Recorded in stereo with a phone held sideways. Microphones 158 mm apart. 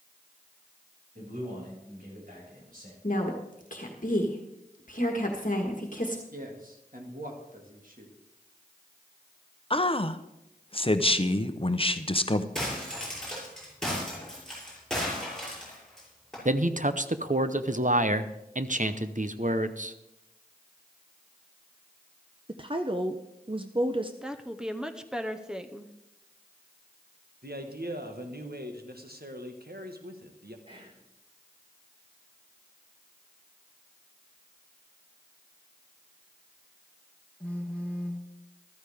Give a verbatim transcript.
No, it, it can't be. Pierre kept saying if he kissed. Yes, and what does he shoot? Ah, said she when she discovered. Then he touched the chords of his lyre and chanted these words. The title was bold as that will be a much better thing. The idea of a new age necessarily carries with it the... Mm-hmm.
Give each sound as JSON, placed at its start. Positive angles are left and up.
{"t": 1.1, "sound": "a man speaking", "side_deg": -65, "distance_m": 6.5}
{"t": 3.0, "sound": "a woman speaking", "side_deg": 55, "distance_m": 1.4}
{"t": 6.3, "sound": "a man speaking", "side_deg": -60, "distance_m": 2.0}
{"t": 9.7, "sound": "a man speaking", "side_deg": 35, "distance_m": 0.7}
{"t": 12.6, "sound": "breaking glass", "side_deg": 5, "distance_m": 6.5}
{"t": 16.4, "sound": "a man speaking", "side_deg": -55, "distance_m": 0.7}
{"t": 22.5, "sound": "a woman speaking", "side_deg": -35, "distance_m": 0.6}
{"t": 24.2, "sound": "a woman speaking", "side_deg": -5, "distance_m": 0.7}
{"t": 27.4, "sound": "a man speaking", "side_deg": -80, "distance_m": 1.5}
{"t": 30.7, "sound": "whispering", "side_deg": -35, "distance_m": 5.0}
{"t": 37.4, "sound": "a phone buzzing", "side_deg": 10, "distance_m": 1.6}